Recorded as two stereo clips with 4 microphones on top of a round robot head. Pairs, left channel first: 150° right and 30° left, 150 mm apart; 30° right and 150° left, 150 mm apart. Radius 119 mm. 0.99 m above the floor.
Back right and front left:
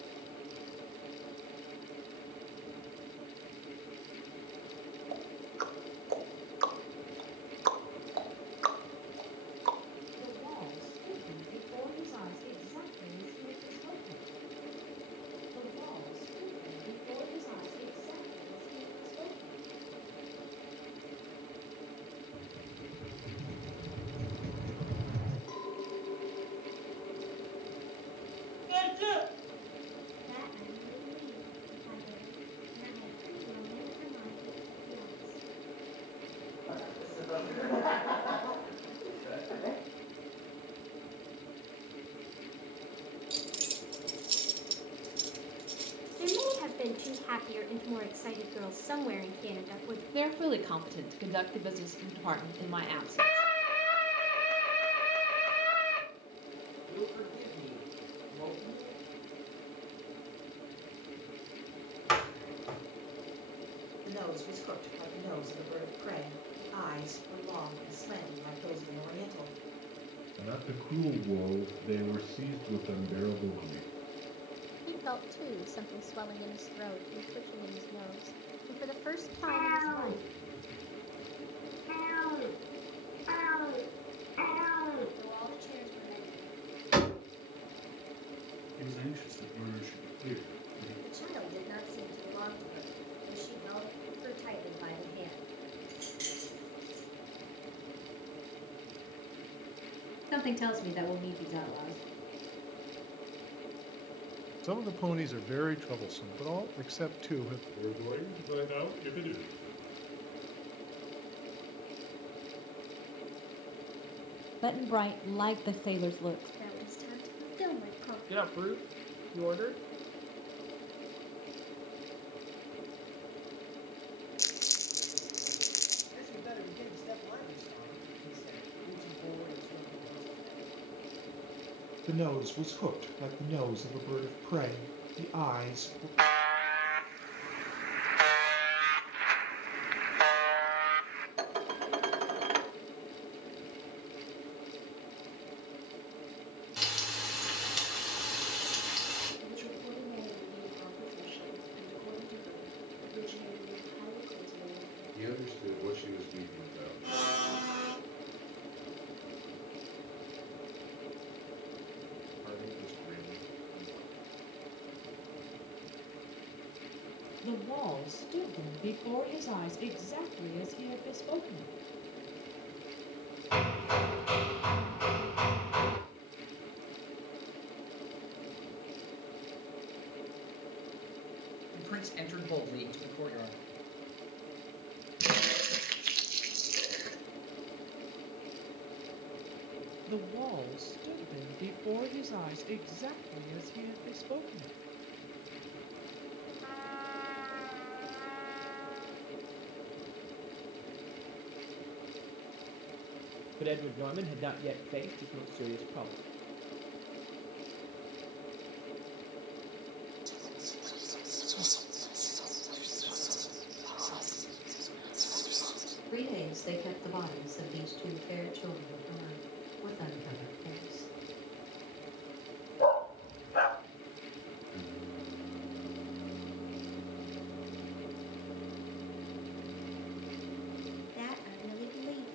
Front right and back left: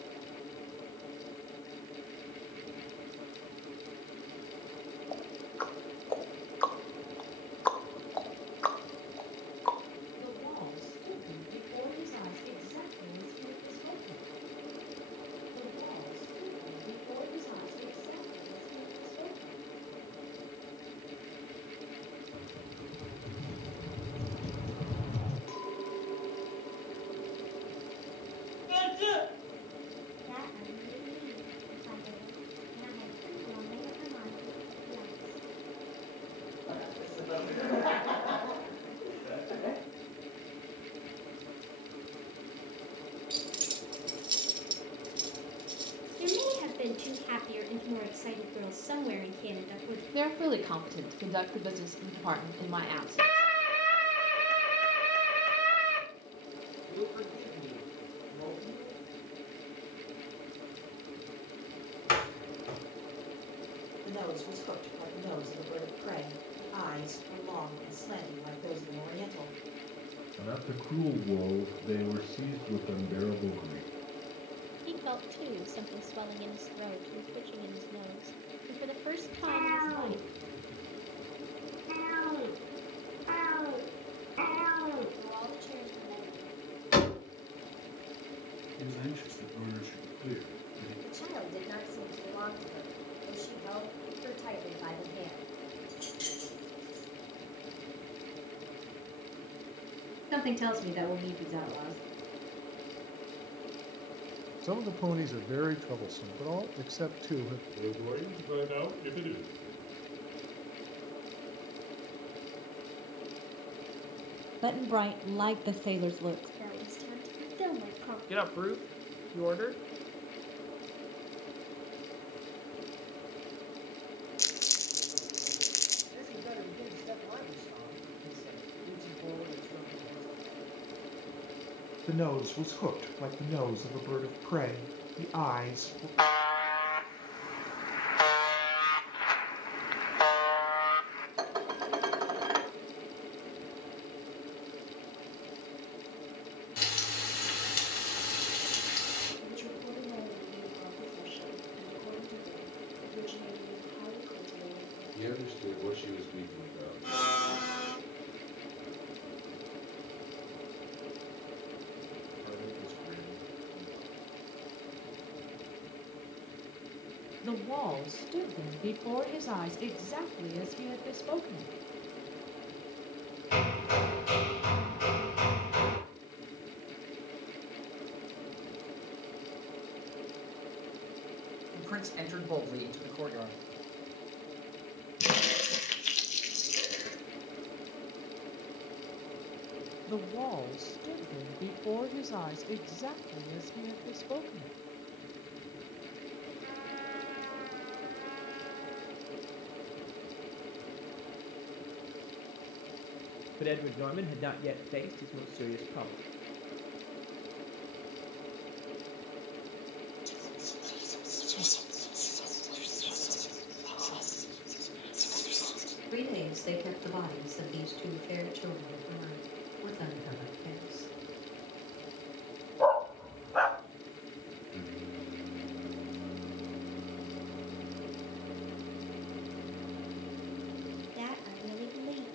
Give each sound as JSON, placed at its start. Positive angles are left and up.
{"t": 5.1, "sound": "ticking", "azimuth_deg": 45, "distance_m": 0.6}
{"t": 10.2, "sound": "a woman speaking", "azimuth_deg": -45, "distance_m": 4.5}
{"t": 15.5, "sound": "a woman speaking", "azimuth_deg": -55, "distance_m": 4.5}
{"t": 22.3, "sound": "a rattle", "azimuth_deg": 15, "distance_m": 1.3}
{"t": 25.5, "sound": "a clink", "azimuth_deg": -85, "distance_m": 0.8}
{"t": 28.7, "sound": "a scream", "azimuth_deg": 10, "distance_m": 4.0}
{"t": 30.3, "sound": "a woman speaking", "azimuth_deg": 50, "distance_m": 2.5}
{"t": 36.7, "sound": "laughter", "azimuth_deg": -80, "distance_m": 1.3}
{"t": 43.3, "sound": "keys jangling", "azimuth_deg": 85, "distance_m": 0.8}
{"t": 46.2, "sound": "a woman speaking", "azimuth_deg": 110, "distance_m": 1.3}
{"t": 50.1, "sound": "a woman speaking", "azimuth_deg": 85, "distance_m": 1.2}
{"t": 53.2, "sound": "a scream", "azimuth_deg": -75, "distance_m": 3.0}
{"t": 56.9, "sound": "a woman speaking", "azimuth_deg": -25, "distance_m": 3.5}
{"t": 62.1, "sound": "a door slam", "azimuth_deg": -55, "distance_m": 4.0}
{"t": 64.0, "sound": "a man speaking", "azimuth_deg": 25, "distance_m": 5.0}
{"t": 70.4, "sound": "a man speaking", "azimuth_deg": 25, "distance_m": 1.4}
{"t": 74.9, "sound": "a woman speaking", "azimuth_deg": 155, "distance_m": 0.8}
{"t": 79.3, "sound": "a cat meowing", "azimuth_deg": -165, "distance_m": 1.5}
{"t": 85.2, "sound": "a woman speaking", "azimuth_deg": -160, "distance_m": 1.7}
{"t": 86.9, "sound": "a door slam", "azimuth_deg": 0, "distance_m": 4.0}
{"t": 88.8, "sound": "a man speaking", "azimuth_deg": 15, "distance_m": 6.0}
{"t": 91.0, "sound": "a woman speaking", "azimuth_deg": 35, "distance_m": 2.0}
{"t": 95.9, "sound": "keys jangling", "azimuth_deg": 25, "distance_m": 4.0}
{"t": 100.3, "sound": "a woman speaking", "azimuth_deg": -175, "distance_m": 1.7}
{"t": 104.6, "sound": "a man speaking", "azimuth_deg": 115, "distance_m": 0.6}
{"t": 107.7, "sound": "a man speaking", "azimuth_deg": -175, "distance_m": 1.7}
{"t": 114.6, "sound": "a woman speaking", "azimuth_deg": 175, "distance_m": 0.7}
{"t": 116.6, "sound": "a woman speaking", "azimuth_deg": -165, "distance_m": 1.5}
{"t": 118.3, "sound": "a woman speaking", "azimuth_deg": 50, "distance_m": 0.9}
{"t": 124.4, "sound": "crumpling", "azimuth_deg": -90, "distance_m": 0.6}
{"t": 126.1, "sound": "a man speaking", "azimuth_deg": -165, "distance_m": 1.5}
{"t": 132.1, "sound": "a man speaking", "azimuth_deg": 35, "distance_m": 1.0}
{"t": 136.2, "sound": "a buzzer", "azimuth_deg": 30, "distance_m": 0.6}
{"t": 141.4, "sound": "dishes clattering", "azimuth_deg": 80, "distance_m": 0.6}
{"t": 146.8, "sound": "frying", "azimuth_deg": -55, "distance_m": 2.5}
{"t": 149.4, "sound": "a woman speaking", "azimuth_deg": 10, "distance_m": 2.5}
{"t": 155.1, "sound": "a man speaking", "azimuth_deg": 20, "distance_m": 4.5}
{"t": 157.0, "sound": "a blender", "azimuth_deg": -5, "distance_m": 5.5}
{"t": 162.4, "sound": "a man speaking", "azimuth_deg": -5, "distance_m": 6.0}
{"t": 167.4, "sound": "a woman speaking", "azimuth_deg": -115, "distance_m": 1.4}
{"t": 173.5, "sound": "hammering", "azimuth_deg": -65, "distance_m": 5.0}
{"t": 181.7, "sound": "a man speaking", "azimuth_deg": -140, "distance_m": 1.5}
{"t": 185.2, "sound": "a crack", "azimuth_deg": 10, "distance_m": 0.8}
{"t": 190.1, "sound": "a woman speaking", "azimuth_deg": 35, "distance_m": 0.7}
{"t": 196.6, "sound": "a trumpet", "azimuth_deg": 110, "distance_m": 1.5}
{"t": 203.6, "sound": "a man speaking", "azimuth_deg": -15, "distance_m": 0.5}
{"t": 210.3, "sound": "whispering", "azimuth_deg": -20, "distance_m": 0.8}
{"t": 216.1, "sound": "a woman speaking", "azimuth_deg": -80, "distance_m": 3.5}
{"t": 222.8, "sound": "a dog barking", "azimuth_deg": -120, "distance_m": 0.5}
{"t": 224.7, "sound": "singing", "azimuth_deg": -70, "distance_m": 4.0}
{"t": 231.2, "sound": "a woman speaking", "azimuth_deg": -175, "distance_m": 1.2}